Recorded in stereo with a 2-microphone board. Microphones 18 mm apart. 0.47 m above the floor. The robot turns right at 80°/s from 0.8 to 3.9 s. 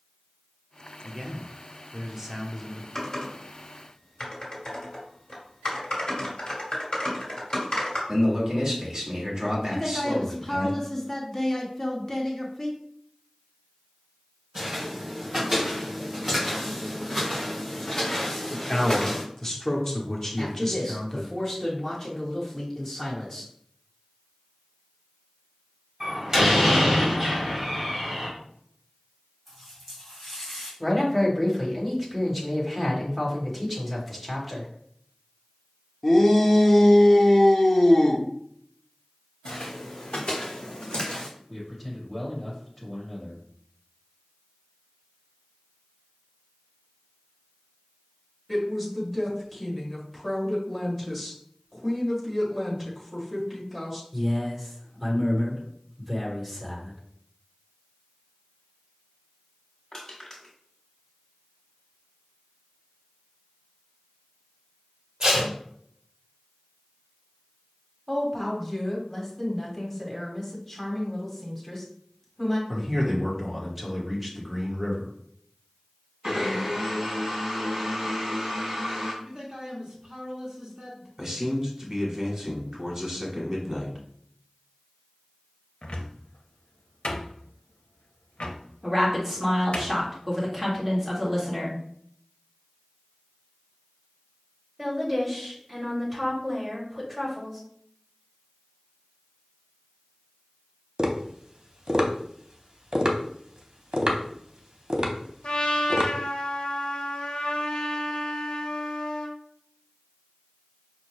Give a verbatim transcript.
Again, there's a sound as Then the look in his face made her draw back slowly. I was powerless as that day I fell dead at your feet. Hour, the strokes of which you had just this, counted. The four stood watching the little fleet in silence. Write out very briefly any experience you may have had involving the teachings of this chapter. Ooh. We have pretended well enough to one another. It was the death keening of proud Atlantis, queen of the Atlantic for fifty thousand. Yes, I murmured, very sad. Oh, pardieu, less than nothing, said Aramis, a charming little seamstress, whom I... From here they worked on until they reached the Green River. You think I am as powerless as that? I seemed to be advancing towards the second midnight. A rapid smile shot over the countenance of the listener. Fill the dish, and on the top layer put truffles.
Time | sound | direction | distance
1.0 | a man speaking | 5° right (ahead or behind) | 0.7 m
3.0 | typing on a keyboard | 15° left (ahead or behind) | 1.8 m
8.1 | a man speaking | 40° right (ahead or behind) | 1.3 m
9.7 | a man speaking | 20° left (ahead or behind) | 0.8 m
14.6 | footsteps | 35° right (ahead or behind) | 2.5 m
18.5 | a man speaking | 20° left (ahead or behind) | 0.7 m
20.4 | a man speaking | 15° left (ahead or behind) | 1.3 m
26.0 | a door slam | 30° right (ahead or behind) | 2.0 m
29.5 | a running tap | 5° right (ahead or behind) | 2 m
30.8 | a man speaking | centre (ahead or behind) | 1.4 m
36.0 | a shout | 15° left (ahead or behind) | 0.7 m
39.5 | footsteps | 70° left (ahead or behind) | 1.5 m
41.5 | a man speaking | centre (ahead or behind) | 2 m
48.5 | a woman speaking | 10° right (ahead or behind) | 1.8 m
54.1 | a man speaking | 5° right (ahead or behind) | 1.5 m
59.9 | crushing | 35° left (ahead or behind) | 1.7 m
65.2 | tape being pulled | 45° right (ahead or behind) | 1.5 m
68.1 | a woman speaking | 15° left (ahead or behind) | 1.1 m
72.7 | a man speaking | 15° right (ahead or behind) | 1.0 m
76.2 | a blender | 40° right (ahead or behind) | 2 m
79.2 | a man speaking | 40° right (ahead or behind) | 1.4 m
81.2 | a man speaking | 25° right (ahead or behind) | 1.1 m
85.8 | a cupboard door | 85° left | 0.6 m
88.8 | a woman speaking | 20° right (ahead or behind) | 1.2 m
94.8 | a woman speaking | 20° right (ahead or behind) | 2 m
101.0 | tapping | 50° right (ahead or behind) | 0.6 m
105.4 | a trumpet | 70° left (ahead or behind) | 0.6 m